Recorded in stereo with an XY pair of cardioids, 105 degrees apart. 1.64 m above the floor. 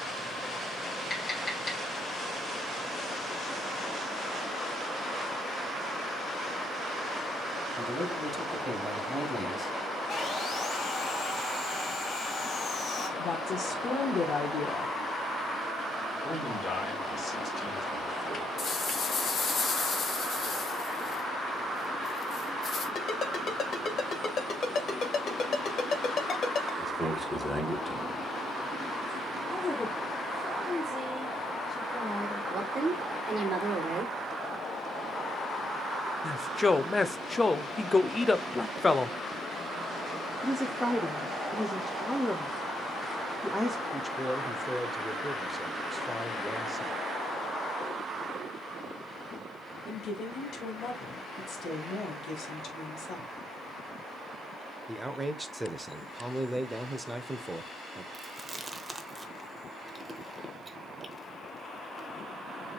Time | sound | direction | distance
1.1 | tapping | 25° left | 2 m
7.8 | a man speaking | 15° right | 1.6 m
10.1 | sawing | 45° left | 1.9 m
13.2 | a woman speaking | 45° left | 0.9 m
16.2 | a man speaking | 40° left | 2.5 m
18.6 | a rattle | 45° left | 1.4 m
22.9 | a ringtone | 50° left | 2.5 m
26.8 | a man speaking | straight ahead | 1.5 m
29.5 | a woman speaking | 20° left | 1.3 m
32.5 | a woman speaking | 50° right | 1.3 m
36.2 | a man speaking | 25° left | 0.6 m
40.4 | a woman speaking | 5° left | 0.6 m
43.9 | a man speaking | straight ahead | 0.9 m
49.9 | a woman speaking | 60° left | 1.8 m
54.9 | a man speaking | 15° right | 0.7 m
58.1 | chewing | 15° right | 0.9 m